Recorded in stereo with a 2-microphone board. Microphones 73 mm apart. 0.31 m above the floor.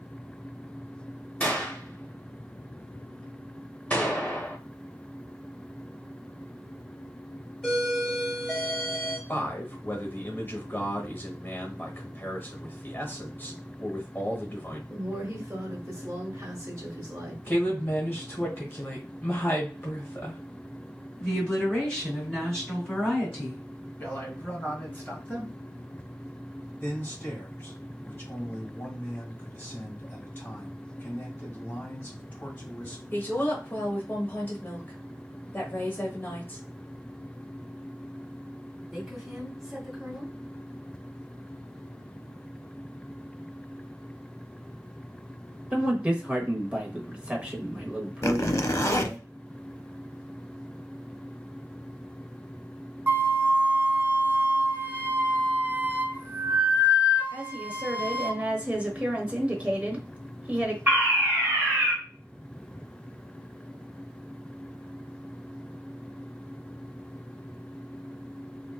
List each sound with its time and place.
1.4 s a gunshot: 20° left (ahead or behind), 1.2 m
7.6 s a doorbell: 5° left (ahead or behind), 1.5 m
9.3 s a man speaking: 30° left (ahead or behind), 1.2 m
14.9 s a woman speaking: 30° right (ahead or behind), 1.6 m
17.5 s a woman speaking: 30° left (ahead or behind), 1.3 m
21.2 s a woman speaking: 10° left (ahead or behind), 2.0 m
24.0 s a man speaking: 30° left (ahead or behind), 1.8 m
26.8 s a man speaking: 30° left (ahead or behind), 1.3 m
33.1 s a woman speaking: 30° left (ahead or behind), 1.1 m
38.9 s a woman speaking: 5° right (ahead or behind), 1.9 m
45.7 s a man speaking: 15° right (ahead or behind), 0.9 m
48.2 s a zipper: 45° left (ahead or behind), 0.5 m
53.1 s a flute: 25° right (ahead or behind), 0.6 m
57.3 s a woman speaking: 20° right (ahead or behind), 0.9 m
60.9 s a fire alarm: 20° right (ahead or behind), 2.0 m